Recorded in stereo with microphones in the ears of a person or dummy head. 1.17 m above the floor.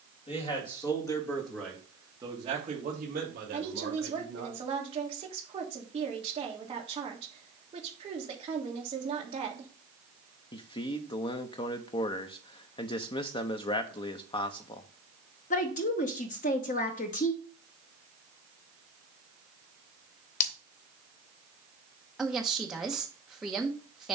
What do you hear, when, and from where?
0.3 s a man speaking: 40° left (ahead or behind), 2 m; by 4.5 s 65° right (ahead or behind), 2.5 m
3.5 s a woman speaking: 25° right (ahead or behind), 1.5 m
10.5 s a man speaking: 35° left (ahead or behind), 0.7 m
15.5 s a woman speaking: 45° left (ahead or behind), 0.8 m
20.4 s a splash: 45° left (ahead or behind), 0.9 m
22.2 s a woman speaking: centre (ahead or behind), 1.0 m